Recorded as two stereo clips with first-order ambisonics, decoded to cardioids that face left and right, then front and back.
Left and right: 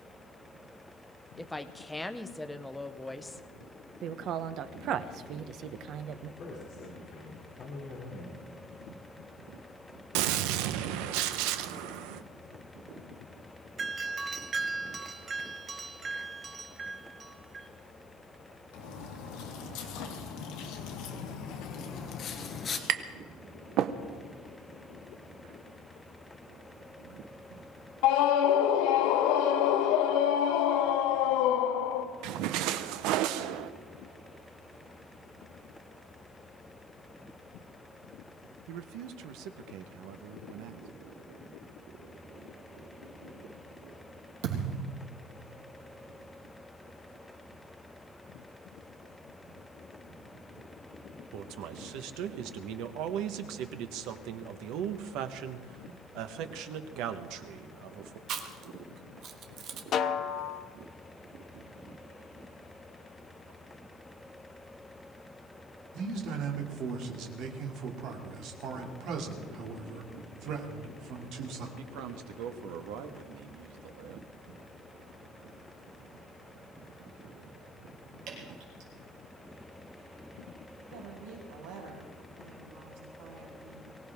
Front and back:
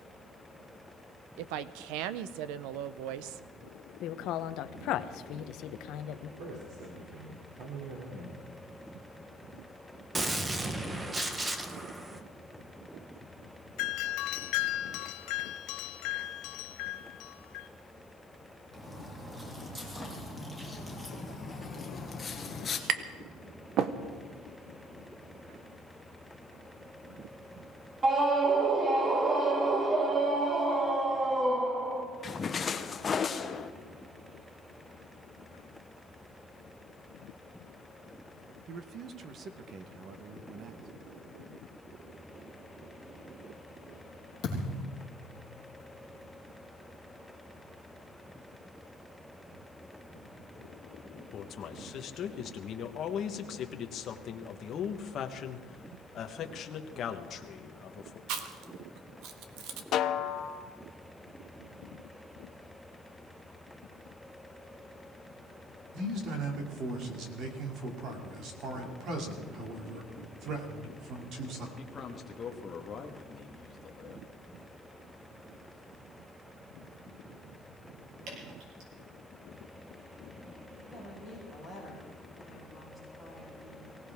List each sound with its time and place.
1.4 s a woman speaking: 175° left, 0.6 m
4.0 s a woman speaking: 40° right, 0.8 m
6.4 s a man speaking: 150° left, 3 m
10.2 s a gunshot: 100° right, 0.8 m
13.8 s a doorbell: 20° right, 0.7 m
18.7 s footsteps: 105° left, 3.5 m; by 22.8 s 40° left, 1.3 m
22.9 s tapping: 130° right, 0.8 m
28.0 s a scream: 110° left, 1.2 m
32.2 s a splash: 70° right, 0.6 m
38.7 s a man speaking: 120° right, 0.9 m
44.4 s a thud: 60° right, 3.5 m
51.3 s a man speaking: 55° right, 1.1 m
58.3 s chewing: 140° right, 1.3 m
59.9 s a snare drum: 40° left, 0.8 m
65.9 s a man speaking: 130° right, 2.5 m
71.8 s a man speaking: 70° right, 1.5 m
78.3 s dripping: 135° right, 6.5 m
80.9 s a woman speaking: 95° right, 4.5 m